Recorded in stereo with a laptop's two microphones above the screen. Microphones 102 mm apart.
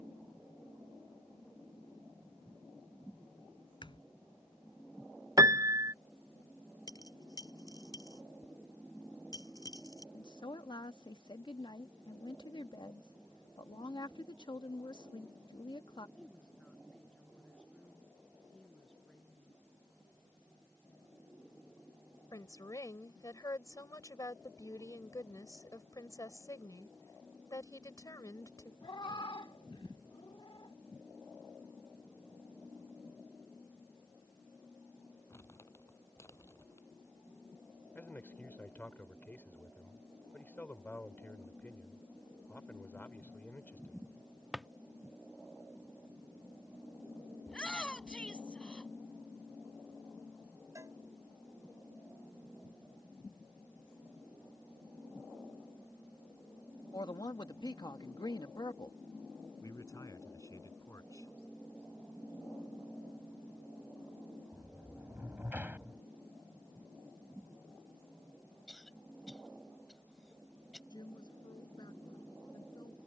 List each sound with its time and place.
3.8 s a crack: 50° left (ahead or behind)
5.4 s a piano: 35° right (ahead or behind)
6.9 s a dropped coin: 40° left (ahead or behind)
10.1 s a woman speaking: 50° left (ahead or behind)
16.2 s a woman speaking: 5° left (ahead or behind)
22.3 s a woman speaking: 35° left (ahead or behind)
28.8 s a cat meowing: 50° left (ahead or behind)
35.3 s crumpling: 25° left (ahead or behind)
38.0 s a man speaking: 15° left (ahead or behind)
44.5 s a drawer: 5° right (ahead or behind)
47.5 s a shout: 10° left (ahead or behind)
50.8 s a cowbell: 30° right (ahead or behind)
56.9 s a man speaking: 45° left (ahead or behind)
59.6 s a man speaking: 30° left (ahead or behind)
64.5 s a sliding door: 20° right (ahead or behind)
68.7 s a cough: 5° left (ahead or behind)
70.9 s a woman speaking: 45° left (ahead or behind)